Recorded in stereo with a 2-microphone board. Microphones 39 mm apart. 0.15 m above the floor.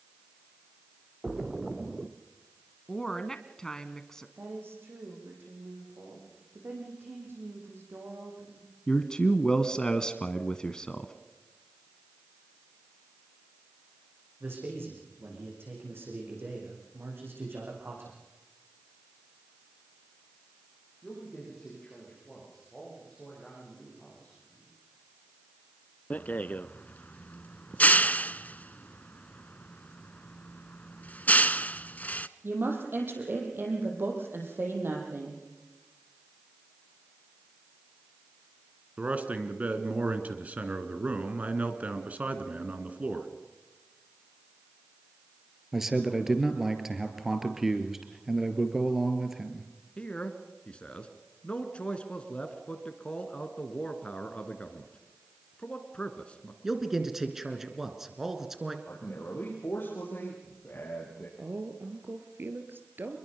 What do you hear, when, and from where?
1.2 s a splash: 15° right (ahead or behind), 1.7 m
2.9 s a woman speaking: 15° left (ahead or behind), 1.1 m
4.4 s a woman speaking: 80° right, 8 m
8.9 s a man speaking: 20° left (ahead or behind), 1.1 m
14.4 s a man speaking: 75° right (ahead or behind), 9 m
21.0 s a man speaking: 10° left (ahead or behind), 9.5 m
26.1 s a rattle: 45° left (ahead or behind), 0.6 m
32.4 s a woman speaking: 75° right (ahead or behind), 6 m
39.0 s a man speaking: 40° right (ahead or behind), 2 m
45.7 s a man speaking: 10° right (ahead or behind), 2.5 m
50.0 s a man speaking: 30° left (ahead or behind), 2 m
56.6 s a man speaking: 5° right (ahead or behind), 2 m
58.9 s a man speaking: 60° left (ahead or behind), 4.5 m
61.4 s a woman speaking: 60° right (ahead or behind), 2.5 m